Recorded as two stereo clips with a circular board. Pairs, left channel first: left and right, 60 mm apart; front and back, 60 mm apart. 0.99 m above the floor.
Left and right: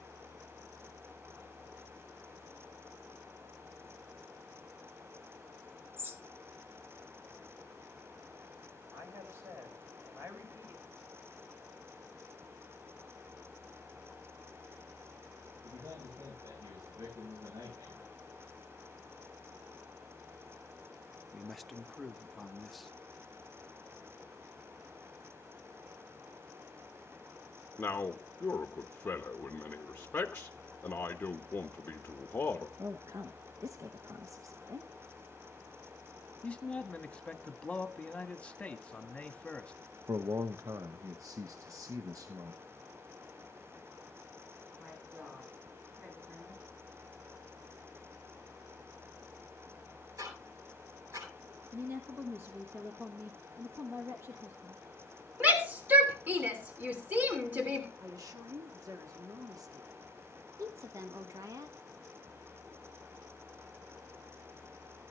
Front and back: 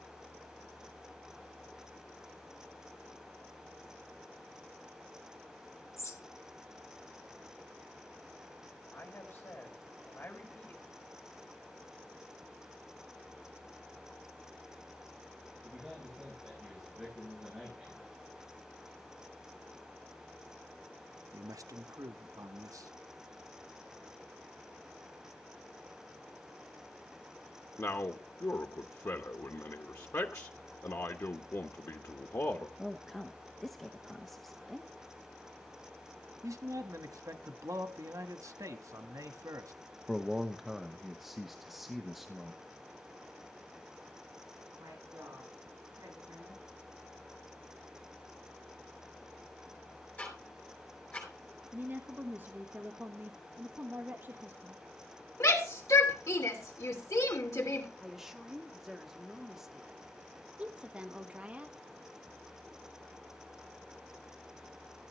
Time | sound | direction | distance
6.0 | a bird | 35° right | 1.1 m
8.9 | a man speaking | 45° right | 4.5 m
15.6 | a man speaking | 95° right | 5 m
21.3 | a man speaking | straight behind | 0.7 m
27.8 | a man speaking | 30° left | 0.9 m
32.8 | a woman speaking | 85° right | 0.9 m
36.4 | a man speaking | 160° left | 1.4 m
40.1 | a man speaking | 90° right | 0.8 m
44.8 | a woman speaking | 135° right | 10 m
50.2 | ticking | 60° right | 8 m
51.7 | a woman speaking | 130° right | 1.5 m
55.4 | a shout | 30° right | 3 m
58.0 | a woman speaking | 95° right | 1.5 m
60.6 | a woman speaking | 110° right | 1.3 m